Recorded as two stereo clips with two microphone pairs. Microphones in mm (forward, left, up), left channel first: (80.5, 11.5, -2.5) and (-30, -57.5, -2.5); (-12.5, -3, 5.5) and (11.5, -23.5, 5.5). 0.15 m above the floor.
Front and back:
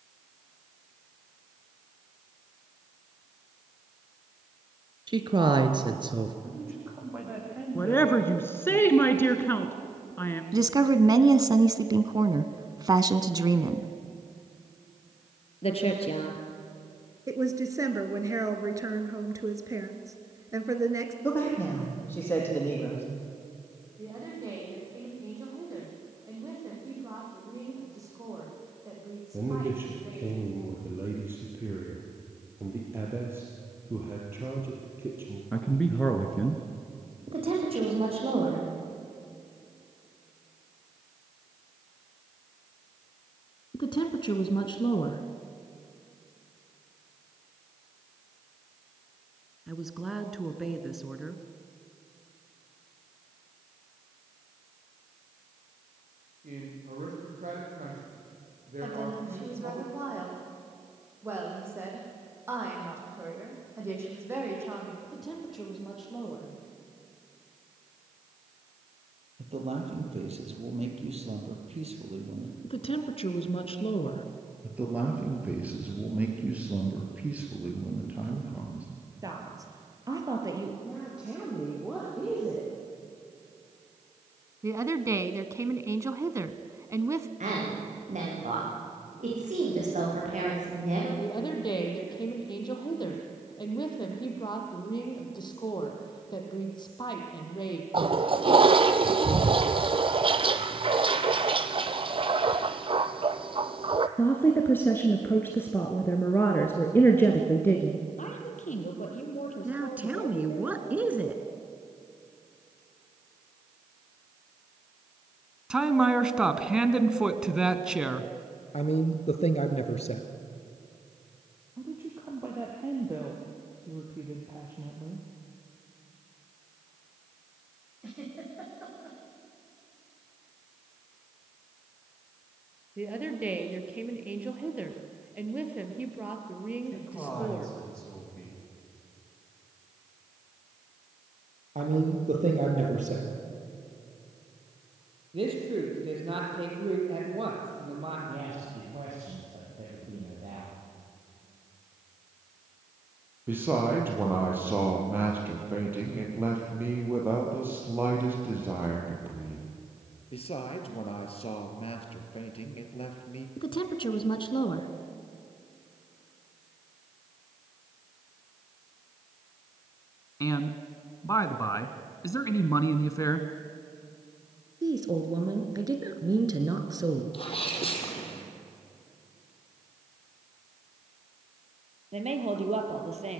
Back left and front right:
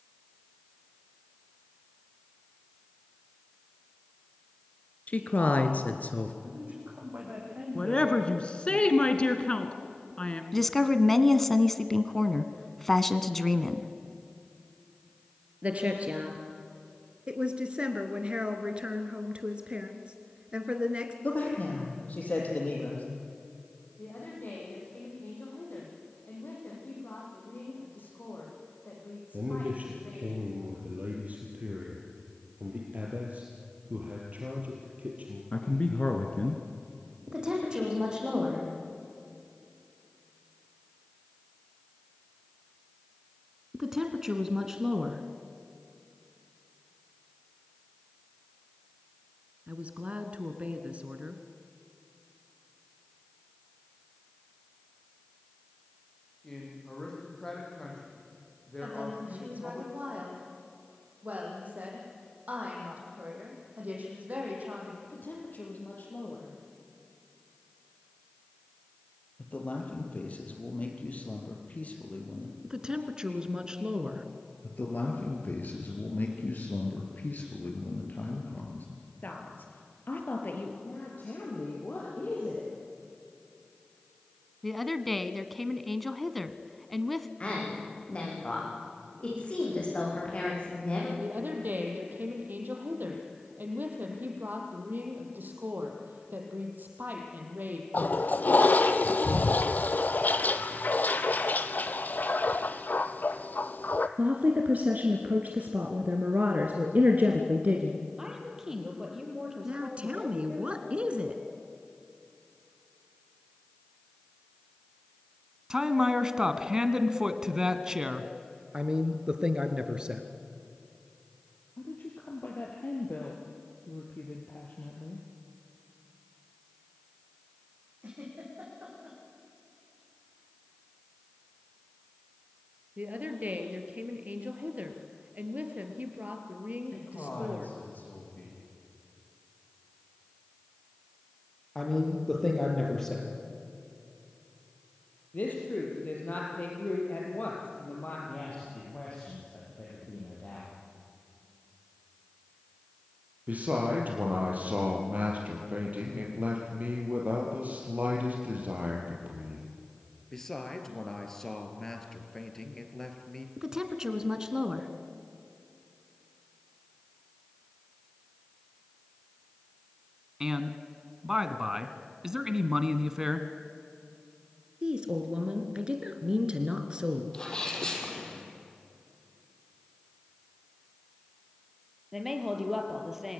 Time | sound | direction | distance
5.1 | a man speaking | 165° left | 2.0 m
6.4 | a woman speaking | 75° right | 8 m
7.8 | a woman speaking | 95° left | 1.8 m
10.5 | a woman speaking | 145° right | 1.2 m
15.6 | a woman speaking | straight ahead | 3.5 m
17.3 | a woman speaking | 90° right | 2.5 m
21.2 | a man speaking | 105° left | 6.5 m
24.0 | a woman speaking | 150° left | 9 m
29.3 | a man speaking | 75° right | 3.5 m
35.5 | a man speaking | 110° left | 1.9 m
37.3 | a woman speaking | 105° right | 7.5 m
43.7 | a woman speaking | 25° left | 1.4 m
49.7 | a woman speaking | 60° right | 2.0 m
56.4 | a man speaking | 150° right | 7.5 m
58.8 | a woman speaking | 75° right | 7.5 m
65.0 | a woman speaking | 125° left | 6.5 m
69.4 | a man speaking | straight behind | 4 m
72.6 | a woman speaking | 15° left | 2 m
74.6 | a man speaking | 135° left | 3.5 m
79.2 | a woman speaking | 150° left | 4 m
80.8 | a woman speaking | 130° left | 5.5 m
84.6 | a woman speaking | 135° right | 1.0 m
87.4 | a woman speaking | 170° right | 10 m
91.2 | a woman speaking | 25° right | 4.5 m
97.9 | a toilet flushing | 165° left | 1.1 m
104.2 | a woman speaking | 40° right | 1.9 m
108.2 | a woman speaking | 35° left | 4.5 m
109.7 | a woman speaking | 75° right | 1.7 m
115.7 | a man speaking | 70° right | 1.5 m
118.7 | a man speaking | 15° left | 2.5 m
121.8 | a woman speaking | 140° left | 3 m
128.0 | a giggle | 70° right | 9 m
133.0 | a woman speaking | 70° right | 3 m
136.8 | a man speaking | 115° left | 8 m
141.8 | a man speaking | 145° right | 4.5 m
145.3 | a man speaking | 170° left | 4.5 m
148.3 | a man speaking | 170° right | 6 m
153.5 | a man speaking | 75° right | 3.5 m
160.3 | a man speaking | 65° left | 3 m
163.6 | a woman speaking | 15° left | 1.8 m
170.4 | a man speaking | 10° left | 1.4 m
174.8 | a woman speaking | 95° right | 2.5 m
177.3 | a sneeze | 75° left | 5 m
182.1 | a woman speaking | 120° right | 3 m